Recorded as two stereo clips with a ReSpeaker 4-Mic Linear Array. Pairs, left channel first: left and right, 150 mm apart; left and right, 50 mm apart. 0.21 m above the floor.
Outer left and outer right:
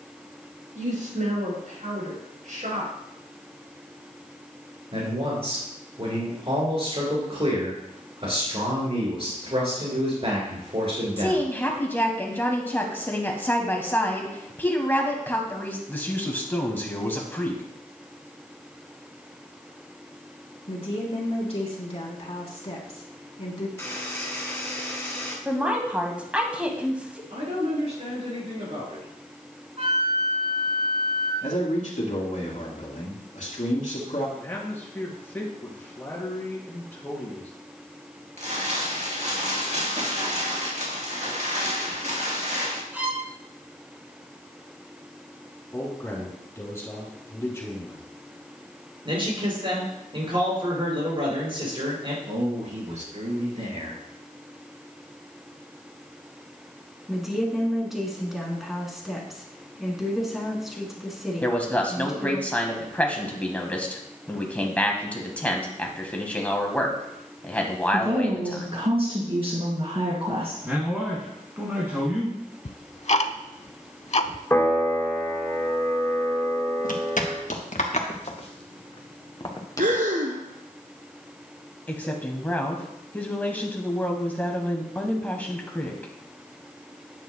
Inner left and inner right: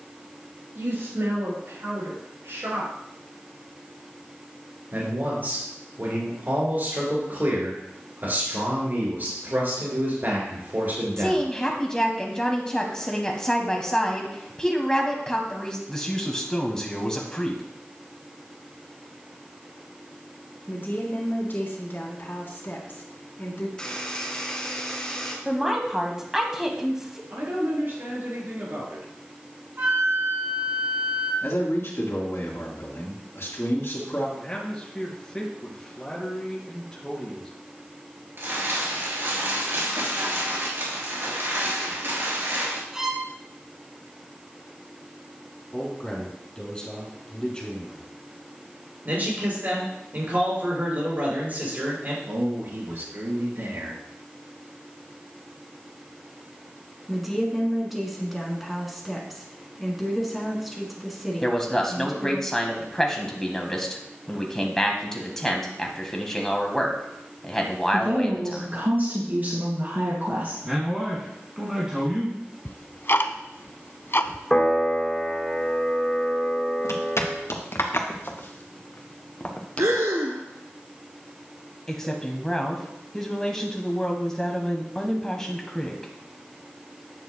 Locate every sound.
0.8 s a woman speaking: 65° right (ahead or behind), 5 m
4.9 s a man speaking: 45° right (ahead or behind), 3 m
11.2 s a woman speaking: 15° left (ahead or behind), 1.0 m
15.9 s a man speaking: 15° left (ahead or behind), 1.0 m
20.7 s a woman speaking: 45° left (ahead or behind), 2 m
23.8 s a buzzer: 15° left (ahead or behind), 5 m
25.4 s a woman speaking: 10° right (ahead or behind), 1.2 m
27.3 s a woman speaking: 50° right (ahead or behind), 3.5 m
29.8 s a flute: 45° right (ahead or behind), 3 m
31.4 s a man speaking: 60° left (ahead or behind), 2.5 m
34.4 s a man speaking: 15° left (ahead or behind), 3 m
38.4 s crumpling: 55° right (ahead or behind), 3 m
42.9 s a violin: 10° right (ahead or behind), 1.5 m
45.7 s a man speaking: 20° left (ahead or behind), 5 m
49.0 s a man speaking: 40° right (ahead or behind), 4 m
52.3 s a man speaking: 55° right (ahead or behind), 3 m
57.1 s a woman speaking: centre (ahead or behind), 2.5 m
61.4 s a man speaking: 10° left (ahead or behind), 1.1 m
67.9 s a woman speaking: 45° right (ahead or behind), 2.0 m
70.6 s a man speaking: 15° right (ahead or behind), 1.8 m
72.7 s ticking: 55° left (ahead or behind), 0.5 m
74.5 s a piano: 10° left (ahead or behind), 4.5 m
76.8 s footsteps: 70° left (ahead or behind), 1.9 m; by 80.0 s 20° left (ahead or behind), 2 m
79.8 s breathing: 75° right (ahead or behind), 1.6 m
81.9 s a woman speaking: 10° left (ahead or behind), 1.0 m